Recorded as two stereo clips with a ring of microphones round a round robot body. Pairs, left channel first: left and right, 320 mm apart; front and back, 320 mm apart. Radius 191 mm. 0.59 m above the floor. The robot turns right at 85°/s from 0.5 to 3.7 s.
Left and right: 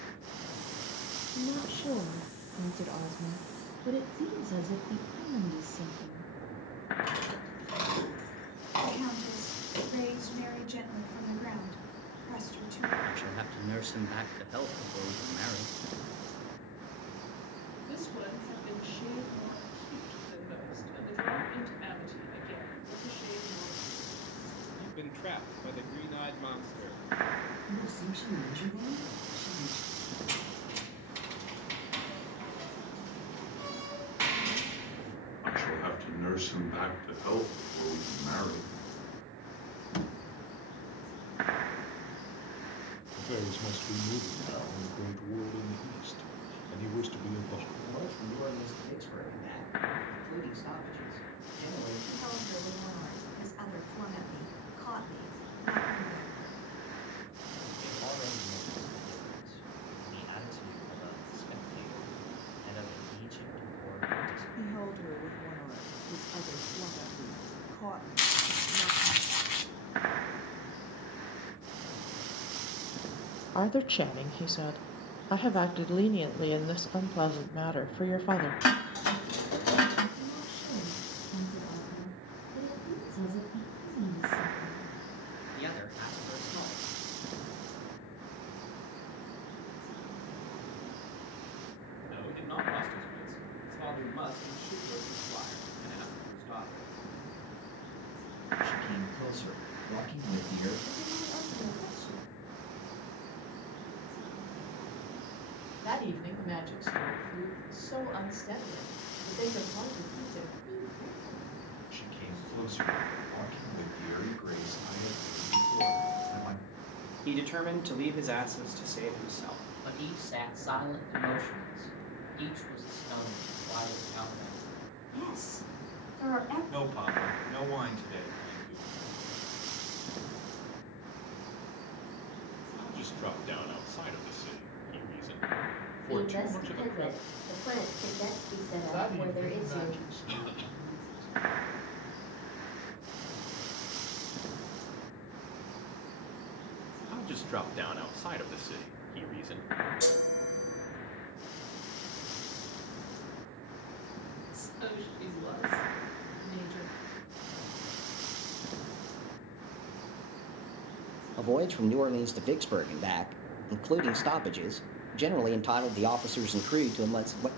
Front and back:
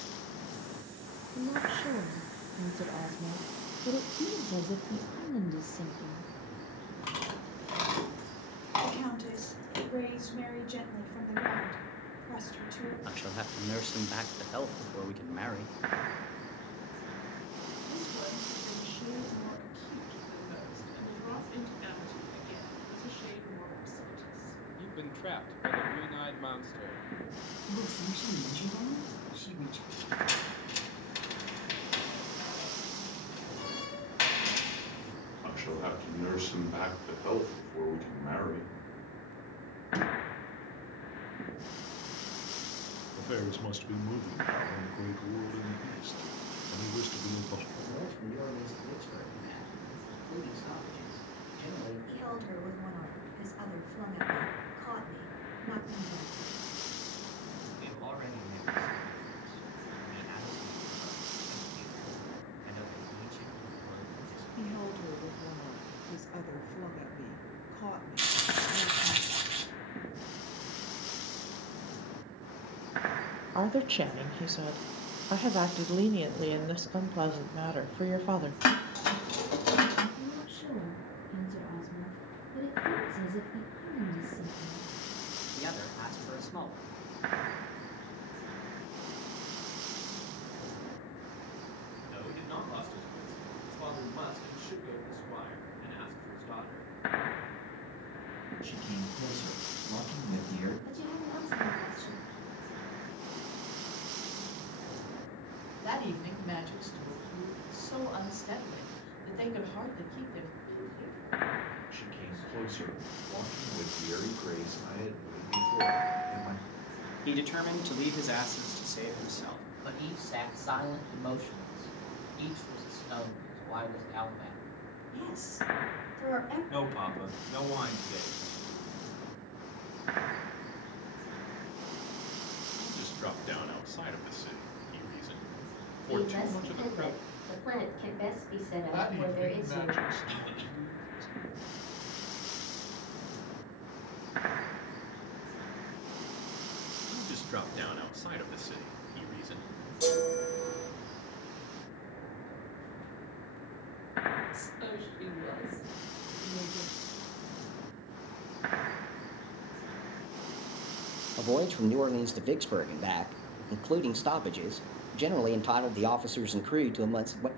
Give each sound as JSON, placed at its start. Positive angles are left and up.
{"t": 1.4, "sound": "a woman speaking", "azimuth_deg": 90, "distance_m": 0.7}
{"t": 7.0, "sound": "chewing", "azimuth_deg": 25, "distance_m": 2.5}
{"t": 8.8, "sound": "a woman speaking", "azimuth_deg": 80, "distance_m": 3.0}
{"t": 13.1, "sound": "a man speaking", "azimuth_deg": -85, "distance_m": 0.7}
{"t": 17.9, "sound": "a woman speaking", "azimuth_deg": 70, "distance_m": 4.0}
{"t": 24.8, "sound": "a man speaking", "azimuth_deg": 55, "distance_m": 0.7}
{"t": 27.7, "sound": "a woman speaking", "azimuth_deg": -30, "distance_m": 1.2}
{"t": 29.9, "sound": "a squeak", "azimuth_deg": -5, "distance_m": 1.1}
{"t": 35.4, "sound": "a man speaking", "azimuth_deg": 80, "distance_m": 2.5}
{"t": 39.9, "sound": "a thud", "azimuth_deg": 110, "distance_m": 0.8}
{"t": 43.2, "sound": "a man speaking", "azimuth_deg": 25, "distance_m": 0.9}
{"t": 47.8, "sound": "a man speaking", "azimuth_deg": 60, "distance_m": 3.5}
{"t": 52.1, "sound": "a woman speaking", "azimuth_deg": 100, "distance_m": 2.5}
{"t": 57.8, "sound": "a man speaking", "azimuth_deg": 165, "distance_m": 1.8}
{"t": 64.6, "sound": "a woman speaking", "azimuth_deg": 20, "distance_m": 0.6}
{"t": 68.2, "sound": "crumpling", "azimuth_deg": 105, "distance_m": 0.7}
{"t": 73.5, "sound": "a woman speaking", "azimuth_deg": 140, "distance_m": 0.5}
{"t": 78.6, "sound": "dishes clattering", "azimuth_deg": 45, "distance_m": 0.8}
{"t": 80.2, "sound": "a woman speaking", "azimuth_deg": 40, "distance_m": 4.5}
{"t": 85.5, "sound": "a man speaking", "azimuth_deg": 70, "distance_m": 1.1}
{"t": 92.1, "sound": "a man speaking", "azimuth_deg": 70, "distance_m": 4.5}
{"t": 98.6, "sound": "a man speaking", "azimuth_deg": 40, "distance_m": 4.5}
{"t": 100.8, "sound": "a woman speaking", "azimuth_deg": 30, "distance_m": 1.7}
{"t": 105.8, "sound": "a woman speaking", "azimuth_deg": 30, "distance_m": 2.5}
{"t": 110.6, "sound": "a woman speaking", "azimuth_deg": 25, "distance_m": 2.0}
{"t": 111.9, "sound": "a man speaking", "azimuth_deg": 95, "distance_m": 2.0}
{"t": 115.5, "sound": "a doorbell", "azimuth_deg": 85, "distance_m": 1.2}
{"t": 117.2, "sound": "a man speaking", "azimuth_deg": -5, "distance_m": 1.5}
{"t": 119.8, "sound": "a man speaking", "azimuth_deg": 60, "distance_m": 4.0}
{"t": 125.1, "sound": "a woman speaking", "azimuth_deg": 70, "distance_m": 5.0}
{"t": 126.7, "sound": "a man speaking", "azimuth_deg": 5, "distance_m": 2.0}
{"t": 132.8, "sound": "a man speaking", "azimuth_deg": 30, "distance_m": 1.3}
{"t": 136.1, "sound": "a woman speaking", "azimuth_deg": 30, "distance_m": 2.5}
{"t": 138.9, "sound": "a woman speaking", "azimuth_deg": 15, "distance_m": 1.9}
{"t": 140.3, "sound": "a cough", "azimuth_deg": 50, "distance_m": 4.5}
{"t": 147.1, "sound": "a man speaking", "azimuth_deg": -175, "distance_m": 0.9}
{"t": 150.0, "sound": "a chime", "azimuth_deg": 65, "distance_m": 5.5}
{"t": 154.5, "sound": "a woman speaking", "azimuth_deg": 60, "distance_m": 5.0}
{"t": 161.4, "sound": "a man speaking", "azimuth_deg": -135, "distance_m": 0.6}